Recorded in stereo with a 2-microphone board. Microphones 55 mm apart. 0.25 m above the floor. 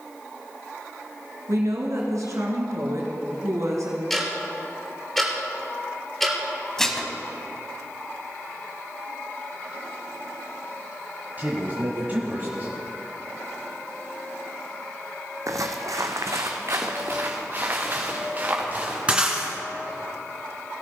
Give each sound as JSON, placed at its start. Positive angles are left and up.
{"t": 1.5, "sound": "a woman speaking", "side_deg": -65, "distance_m": 2.5}
{"t": 4.1, "sound": "ticking", "side_deg": 5, "distance_m": 3.0}
{"t": 6.8, "sound": "dishes clattering", "side_deg": 10, "distance_m": 1.1}
{"t": 11.4, "sound": "a man speaking", "side_deg": -35, "distance_m": 1.4}
{"t": 15.5, "sound": "footsteps", "side_deg": -70, "distance_m": 0.9}
{"t": 19.1, "sound": "breaking glass", "side_deg": -20, "distance_m": 1.8}